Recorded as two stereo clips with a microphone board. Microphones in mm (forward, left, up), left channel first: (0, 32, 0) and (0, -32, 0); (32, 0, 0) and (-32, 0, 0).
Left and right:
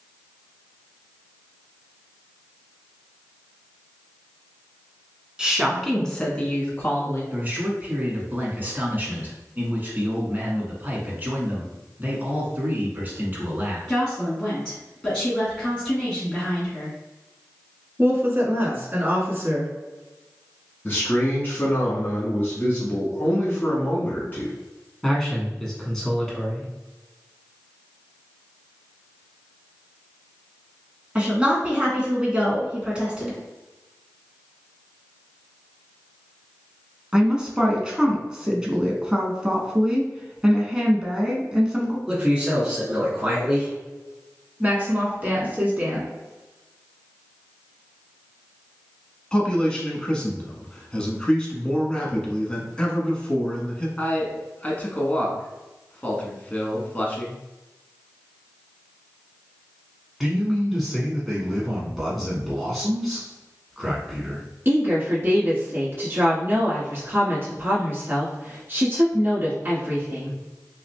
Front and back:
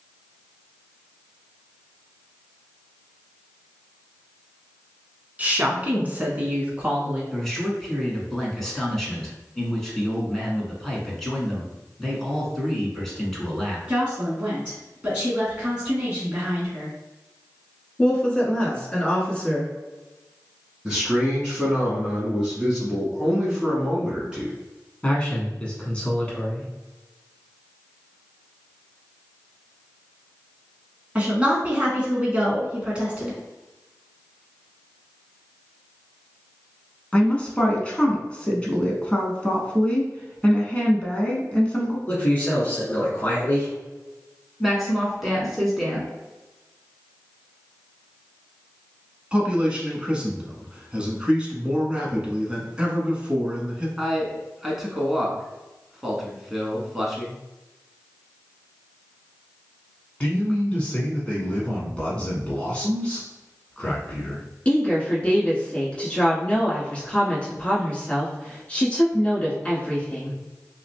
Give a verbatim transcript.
"Shocking," said the youth calmly. After a short period of blank astonishment, in which the old man with the pipe had joined them, they all three burst into a laugh. Jocelyne went, but she left consternation behind her. Wolf was at last an officer. The strange phenomenon was visible only for a moment or two. Action is consolatory. "I shall not be happy till we go," he protested. "I must buy a trunk," said Julia Cloud thoughtfully, "and a handbag, and some..." "Look for yourself," said Miller quietly. Maximoff danced his dance. Population in Christendom has increased more rapidly than ever before in the history. I I took a walk," faltered Phil, flushing. "Do you mean to say that they live on buds and blossoms?" cried Peter. Eager for David's sake to draw no adverse comment upon herself, she took note of everything.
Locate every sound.
5.4 s a woman speaking: 150° right, 1.1 m; by 7.2 s 120° left, 1.4 m
7.3 s a man speaking: 80° right, 1.4 m
13.9 s a woman speaking: 140° left, 1.5 m
18.0 s a woman speaking: 65° right, 1.6 m
20.9 s a man speaking: 110° left, 1.4 m
25.0 s a man speaking: 20° left, 1.1 m
31.1 s a woman speaking: 140° right, 1.6 m
37.1 s a woman speaking: 30° right, 1.0 m
42.1 s a man speaking: 30° right, 1.3 m
44.6 s a woman speaking: 95° right, 1.5 m
49.3 s a man speaking: 140° left, 1.1 m
54.0 s a man speaking: 105° left, 1.1 m
60.2 s a man speaking: 5° right, 1.3 m
64.7 s a woman speaking: 60° right, 1.6 m